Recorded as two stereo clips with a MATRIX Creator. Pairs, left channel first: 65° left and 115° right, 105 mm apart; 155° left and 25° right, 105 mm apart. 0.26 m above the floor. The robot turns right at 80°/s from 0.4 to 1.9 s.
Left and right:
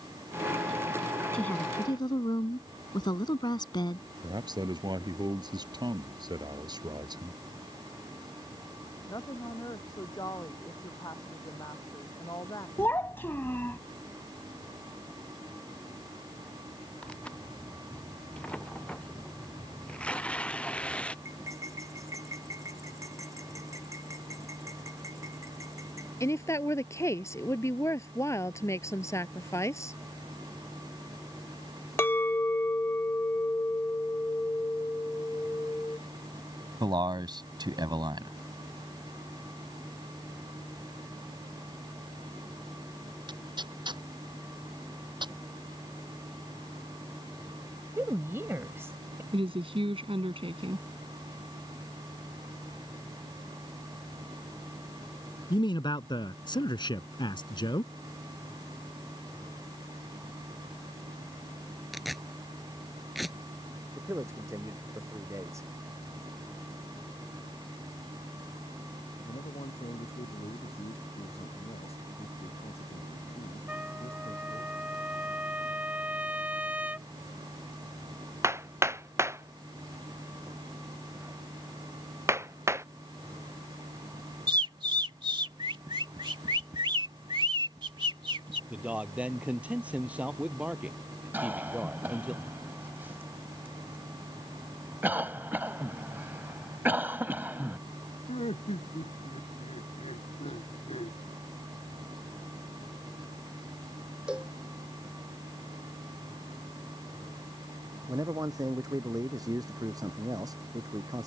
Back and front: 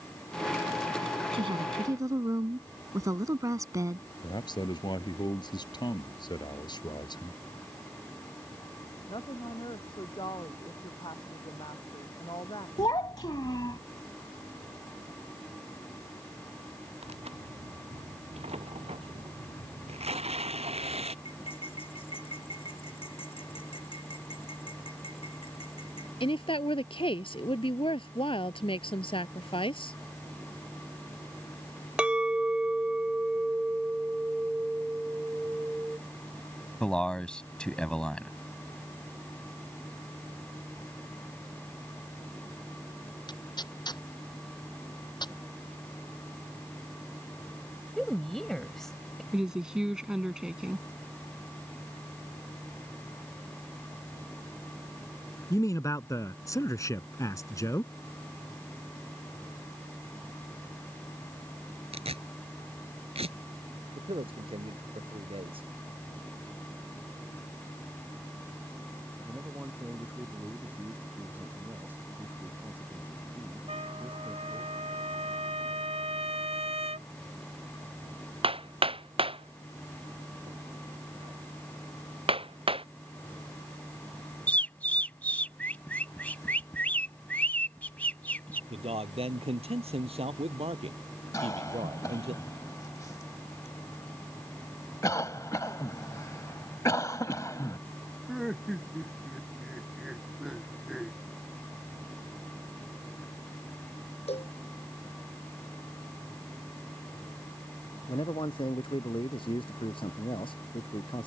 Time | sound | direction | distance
1.3 | a woman speaking | 15° right | ?
4.2 | a man speaking | 160° right | ?
9.1 | a woman speaking | 120° left | ?
12.8 | a child speaking | 130° left | ?
17.0 | tearing paper | 15° right | ?
21.2 | cutlery clinking | 175° right | ?
26.2 | a woman speaking | 125° left | ?
32.0 | a clink | 40° left | ?
36.8 | a man speaking | 125° right | ?
43.3 | tearing paper | 155° right | ?
48.0 | a woman speaking | 120° right | ?
49.3 | a woman speaking | 105° right | ?
55.5 | a man speaking | 105° left | ?
61.9 | tearing paper | 25° right | ?
64.0 | a man speaking | 50° right | ?
69.2 | a man speaking | 50° left | ?
73.7 | a trumpet | 40° right | ?
78.4 | hammering | 50° right | ?
84.5 | a bird | 130° right | ?
88.7 | a man speaking | 35° right | ?
91.3 | a cough | 170° right | ?
98.3 | laughter | 65° left | ?
104.3 | a cowbell | 165° left | ?
108.1 | a man speaking | 170° right | ?